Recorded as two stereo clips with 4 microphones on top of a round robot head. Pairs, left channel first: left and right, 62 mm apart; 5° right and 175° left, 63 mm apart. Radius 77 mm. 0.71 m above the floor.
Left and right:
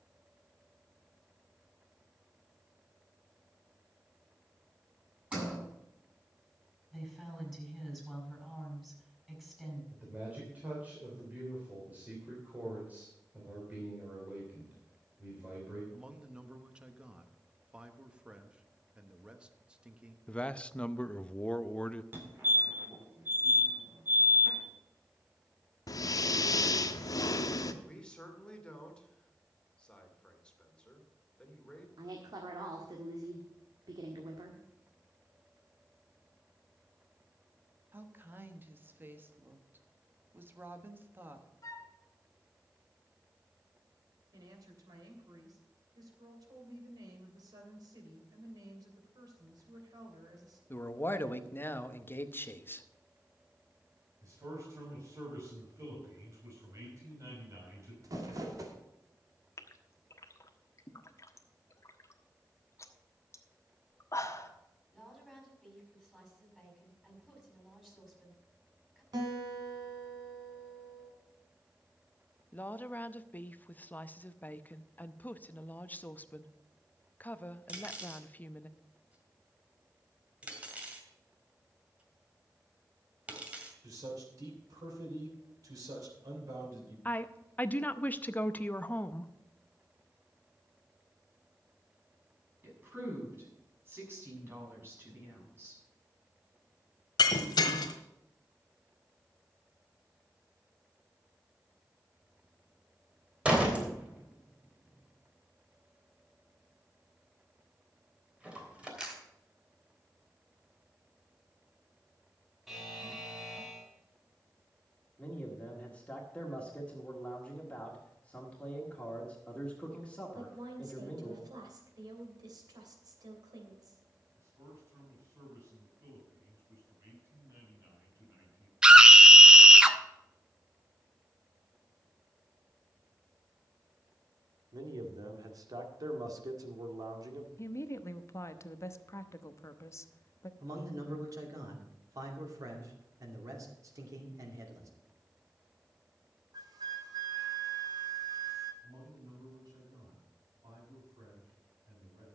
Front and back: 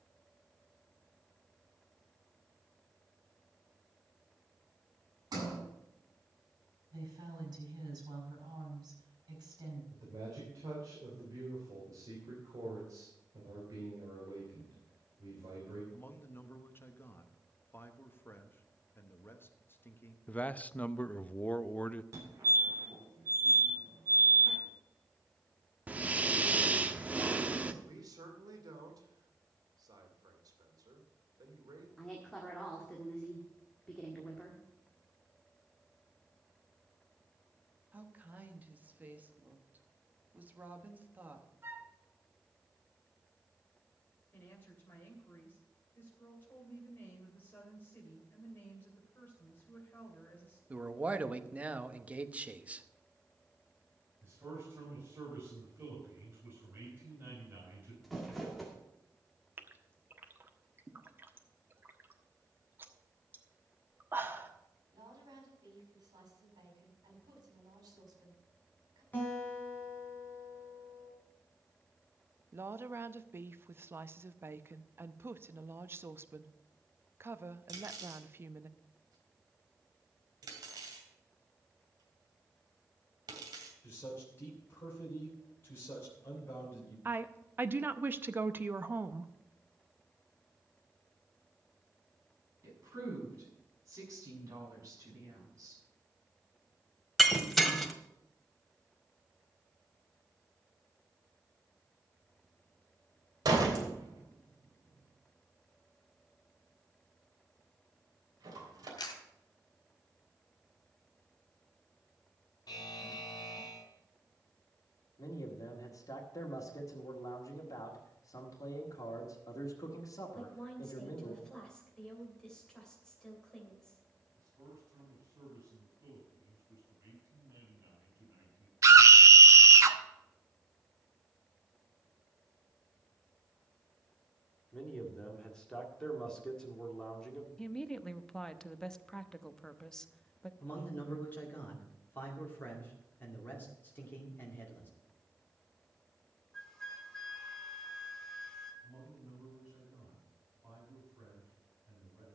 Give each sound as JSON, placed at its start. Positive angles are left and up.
{"t": 5.3, "sound": "a sliding door", "azimuth_deg": -160, "distance_m": 8.0}
{"t": 6.9, "sound": "a woman speaking", "azimuth_deg": -175, "distance_m": 6.5}
{"t": 9.9, "sound": "a man speaking", "azimuth_deg": -155, "distance_m": 3.5}
{"t": 15.9, "sound": "a man speaking", "azimuth_deg": -30, "distance_m": 1.2}
{"t": 20.3, "sound": "a man speaking", "azimuth_deg": 35, "distance_m": 0.5}
{"t": 22.1, "sound": "a fire alarm", "azimuth_deg": -145, "distance_m": 3.5}
{"t": 25.9, "sound": "breathing", "azimuth_deg": 110, "distance_m": 0.9}
{"t": 27.8, "sound": "a man speaking", "azimuth_deg": 165, "distance_m": 2.5}
{"t": 32.0, "sound": "a woman speaking", "azimuth_deg": -85, "distance_m": 1.6}
{"t": 37.9, "sound": "a woman speaking", "azimuth_deg": -130, "distance_m": 1.5}
{"t": 41.6, "sound": "a flute", "azimuth_deg": 120, "distance_m": 1.3}
{"t": 44.3, "sound": "a woman speaking", "azimuth_deg": -70, "distance_m": 3.0}
{"t": 50.7, "sound": "a man speaking", "azimuth_deg": 120, "distance_m": 0.9}
{"t": 54.2, "sound": "a man speaking", "azimuth_deg": -125, "distance_m": 5.5}
{"t": 58.0, "sound": "crumpling", "azimuth_deg": -95, "distance_m": 2.5}
{"t": 59.6, "sound": "a gasp", "azimuth_deg": 120, "distance_m": 1.3}
{"t": 64.9, "sound": "a woman speaking", "azimuth_deg": -175, "distance_m": 6.0}
{"t": 69.1, "sound": "a guitar", "azimuth_deg": -75, "distance_m": 3.0}
{"t": 72.5, "sound": "a woman speaking", "azimuth_deg": 140, "distance_m": 0.7}
{"t": 77.7, "sound": "cutlery clinking", "azimuth_deg": -160, "distance_m": 2.5}
{"t": 83.8, "sound": "a man speaking", "azimuth_deg": -60, "distance_m": 3.0}
{"t": 87.0, "sound": "a woman speaking", "azimuth_deg": 135, "distance_m": 0.7}
{"t": 92.6, "sound": "a woman speaking", "azimuth_deg": -140, "distance_m": 6.5}
{"t": 97.2, "sound": "breaking glass", "azimuth_deg": 80, "distance_m": 1.4}
{"t": 103.5, "sound": "a door slam", "azimuth_deg": -160, "distance_m": 3.0}
{"t": 109.0, "sound": "a camera shutter", "azimuth_deg": -10, "distance_m": 1.7}
{"t": 112.7, "sound": "a buzzer", "azimuth_deg": -5, "distance_m": 2.5}
{"t": 115.2, "sound": "a man speaking", "azimuth_deg": 15, "distance_m": 1.8}
{"t": 120.3, "sound": "a woman speaking", "azimuth_deg": -85, "distance_m": 3.0}
{"t": 124.4, "sound": "a man speaking", "azimuth_deg": -135, "distance_m": 6.5}
{"t": 128.8, "sound": "a scream", "azimuth_deg": -165, "distance_m": 1.1}
{"t": 134.7, "sound": "a man speaking", "azimuth_deg": -85, "distance_m": 2.0}
{"t": 137.6, "sound": "a woman speaking", "azimuth_deg": 70, "distance_m": 0.9}
{"t": 140.6, "sound": "a man speaking", "azimuth_deg": -65, "distance_m": 2.5}
{"t": 146.5, "sound": "a flute", "azimuth_deg": -90, "distance_m": 1.5}
{"t": 148.8, "sound": "a man speaking", "azimuth_deg": -115, "distance_m": 6.0}